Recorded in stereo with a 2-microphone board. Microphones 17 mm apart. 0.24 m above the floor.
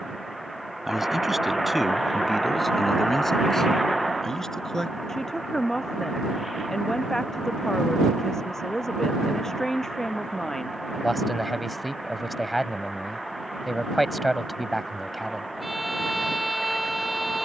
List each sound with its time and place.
0.9 s a man speaking: 20° right (ahead or behind); by 5.0 s 30° left (ahead or behind)
5.1 s a woman speaking: 25° left (ahead or behind)
11.0 s a man speaking: centre (ahead or behind)
15.6 s a violin: 10° right (ahead or behind)